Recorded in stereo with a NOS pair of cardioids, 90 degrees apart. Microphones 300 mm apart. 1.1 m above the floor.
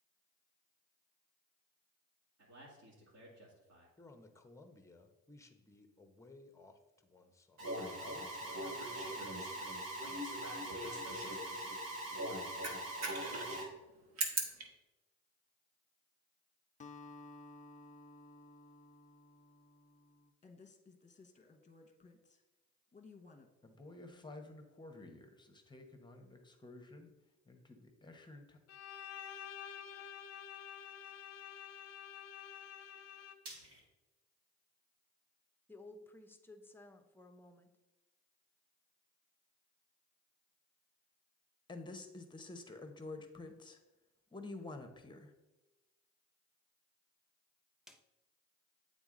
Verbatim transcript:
Here on the Columbia, we should be away off to one side. And this is the sister of George Prince. What do you want? A boy of five and a quarter years is taken on an excursion into the Escher Town. The old priest stood silent for a moment. And this is the sister of George Prince. What do you want up here?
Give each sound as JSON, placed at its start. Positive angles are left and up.
{"t": 2.4, "sound": "a man speaking", "azimuth_deg": -65, "distance_m": 2.0}
{"t": 4.0, "sound": "a man speaking", "azimuth_deg": 10, "distance_m": 0.8}
{"t": 7.6, "sound": "an alarm", "azimuth_deg": -70, "distance_m": 2.5}
{"t": 12.6, "sound": "a camera shutter", "azimuth_deg": -65, "distance_m": 1.2}
{"t": 16.8, "sound": "a guitar", "azimuth_deg": 25, "distance_m": 0.5}
{"t": 20.4, "sound": "a woman speaking", "azimuth_deg": 25, "distance_m": 1.2}
{"t": 23.6, "sound": "a man speaking", "azimuth_deg": 15, "distance_m": 1.0}
{"t": 28.7, "sound": "a violin", "azimuth_deg": 55, "distance_m": 0.7}
{"t": 33.5, "sound": "frying", "azimuth_deg": -60, "distance_m": 2.5}
{"t": 35.7, "sound": "a woman speaking", "azimuth_deg": 10, "distance_m": 0.7}
{"t": 41.7, "sound": "a woman speaking", "azimuth_deg": 15, "distance_m": 0.9}
{"t": 47.9, "sound": "a snare drum", "azimuth_deg": 0, "distance_m": 0.6}